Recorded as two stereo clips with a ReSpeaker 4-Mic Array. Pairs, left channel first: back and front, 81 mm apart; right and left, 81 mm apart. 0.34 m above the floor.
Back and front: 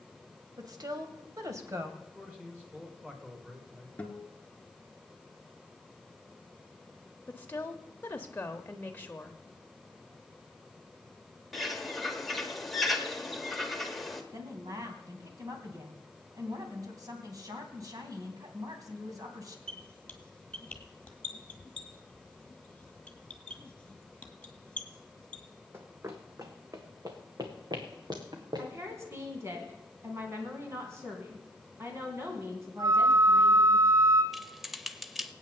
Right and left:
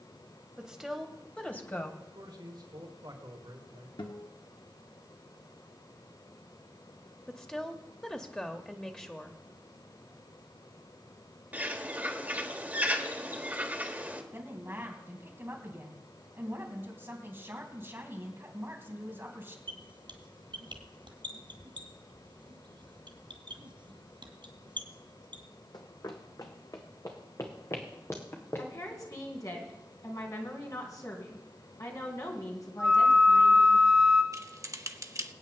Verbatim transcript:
But still, let us go. Of course, he's full of pluck over it. But still, let us go and make sure. Then they laughed and picked him up again, and one of them took something sharp and shiny and cut marks into his upper sh- My parents being dead, and my memory not serving, I know no means of identifying the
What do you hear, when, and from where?
0.6 s a woman speaking: 10° left, 1.6 m; by 1.9 s 40° right, 1.6 m
2.0 s a man speaking: 75° left, 4 m
4.0 s a guitar: 110° right, 1.6 m
7.3 s a woman speaking: 160° right, 0.9 m
11.5 s a bird: 95° left, 1.3 m
14.3 s a woman speaking: 30° left, 3 m
19.7 s a squeak: 105° left, 1.7 m
25.7 s running footsteps: 60° right, 1.3 m; by 28.7 s 30° right, 2.5 m
28.6 s a woman speaking: 50° right, 3.5 m
32.8 s a flute: 5° left, 1.1 m
34.3 s typing on a keyboard: 90° left, 0.6 m